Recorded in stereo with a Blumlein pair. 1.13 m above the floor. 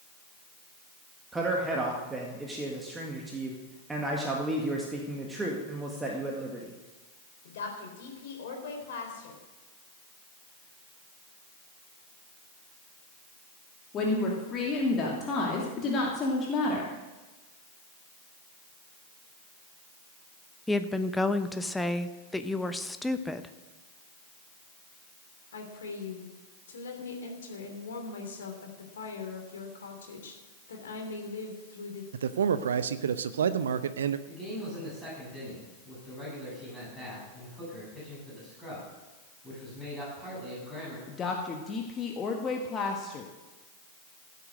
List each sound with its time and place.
1.3 s a man speaking: 10° right, 1.9 m
7.5 s a woman speaking: 55° left, 4 m
13.9 s a woman speaking: 25° left, 2.5 m
20.7 s a woman speaking: 5° left, 0.9 m
25.5 s a woman speaking: 65° left, 3 m
32.1 s a man speaking: 65° right, 0.6 m
34.3 s a man speaking: 5° left, 8 m
41.1 s a woman speaking: 20° left, 1.6 m